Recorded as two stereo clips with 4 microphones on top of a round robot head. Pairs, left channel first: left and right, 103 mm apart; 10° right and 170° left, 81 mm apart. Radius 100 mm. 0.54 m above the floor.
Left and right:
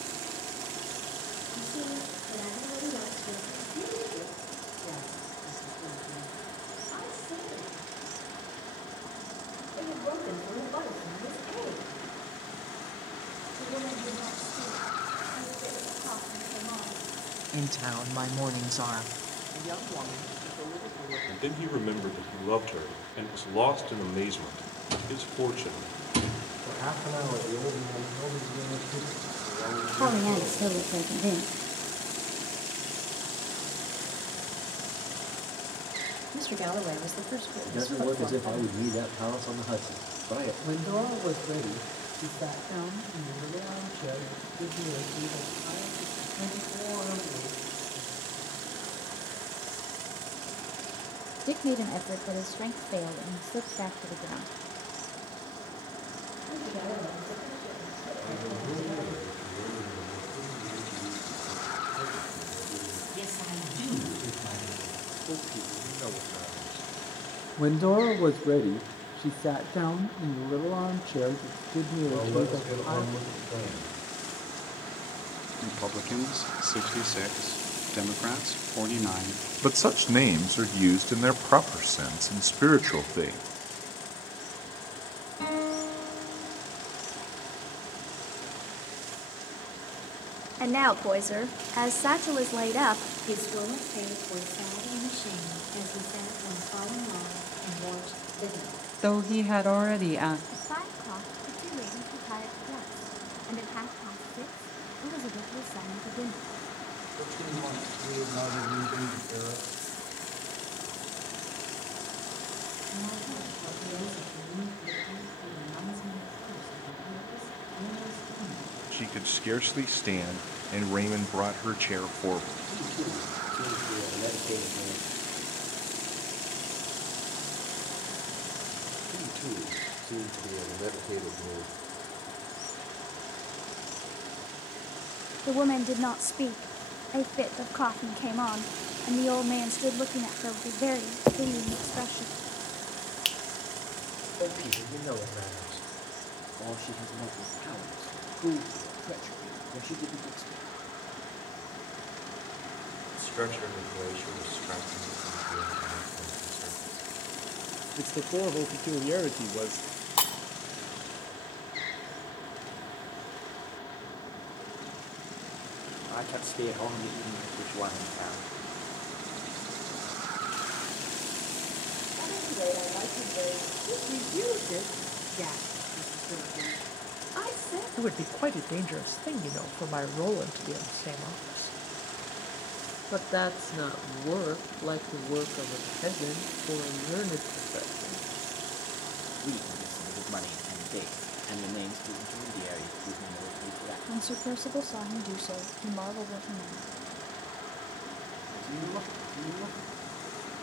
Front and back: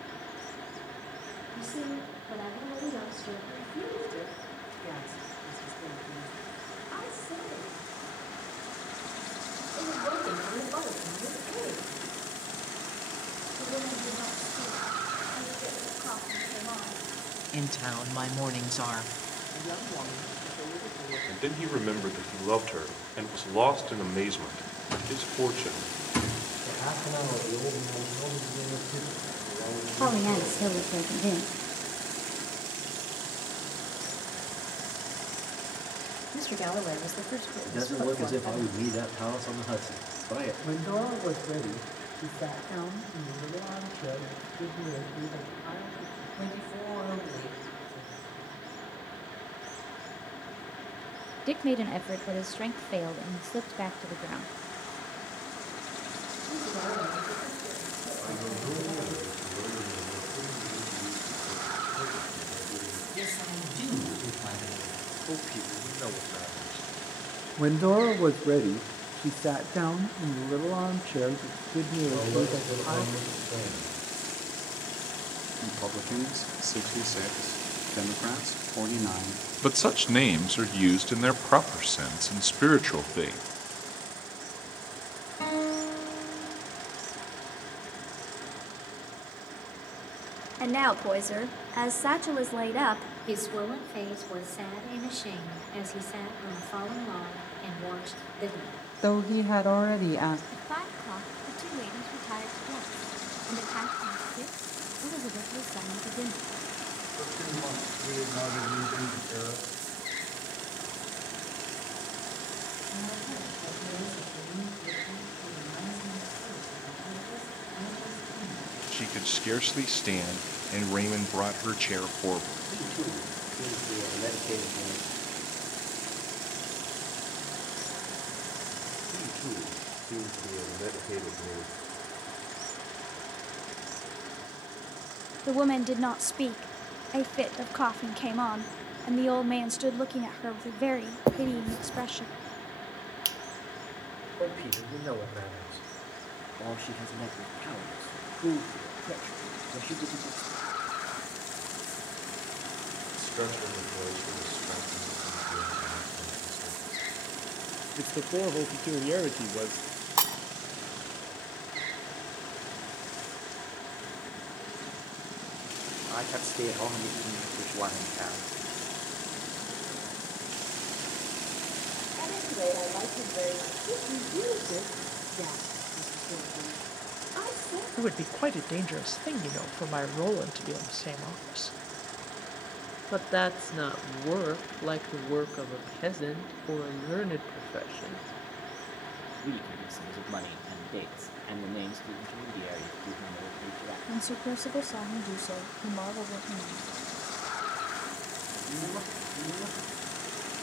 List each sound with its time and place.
1.5 s a woman speaking: 90° left, 4.5 m
3.5 s a woman speaking: 50° left, 3 m
9.8 s a woman speaking: 90° left, 6.5 m
13.6 s a woman speaking: 55° left, 8 m
17.5 s a woman speaking: 90° right, 0.8 m
19.5 s a woman speaking: 20° right, 2.5 m
21.3 s a man speaking: 90° left, 1.8 m
24.9 s an alarm clock: 85° right, 3 m
26.6 s a man speaking: 15° right, 4.5 m
30.0 s a woman speaking: 55° right, 1.0 m
36.3 s a woman speaking: 50° right, 1.7 m
37.6 s a man speaking: 105° right, 1.6 m
40.6 s a man speaking: 55° right, 3 m
46.4 s a woman speaking: 40° left, 6 m
51.5 s a woman speaking: 70° left, 0.7 m
56.5 s a woman speaking: 45° left, 9.5 m
58.2 s a man speaking: 80° left, 6 m
63.1 s a man speaking: 75° left, 9 m
65.3 s a man speaking: 60° left, 1.3 m
67.6 s a man speaking: 115° left, 0.9 m
72.0 s a man speaking: 140° left, 6.5 m
75.6 s a man speaking: 165° right, 1.1 m
79.6 s a man speaking: 90° right, 0.7 m
85.4 s a guitar: 40° left, 7 m
90.6 s a woman speaking: 145° right, 0.9 m
93.3 s a woman speaking: 80° left, 3.5 m
99.0 s a woman speaking: 5° right, 0.9 m
100.5 s a woman speaking: 70° left, 1.2 m
107.2 s a man speaking: 90° right, 3.5 m
112.9 s a woman speaking: 40° left, 7.5 m
118.9 s a man speaking: 75° right, 0.7 m
122.7 s a man speaking: 95° right, 3 m
129.1 s a man speaking: 130° right, 1.7 m
135.5 s a woman speaking: 90° left, 0.6 m
141.3 s a finger snap: 175° left, 0.5 m
144.4 s a man speaking: 115° left, 2 m
146.6 s a man speaking: 45° left, 1.1 m
153.2 s a man speaking: 160° left, 3.5 m
158.0 s a man speaking: 125° left, 0.7 m
160.2 s breaking glass: 120° left, 1.7 m
166.1 s a man speaking: 115° left, 1.2 m
172.2 s a woman speaking: 65° left, 2 m
174.1 s a woman speaking: 165° left, 1.3 m
178.0 s a woman speaking: 55° left, 0.7 m
183.1 s a woman speaking: 60° left, 0.7 m
189.4 s a man speaking: 135° left, 1.1 m
194.1 s a woman speaking: 15° right, 0.7 m
198.5 s a man speaking: 120° right, 2 m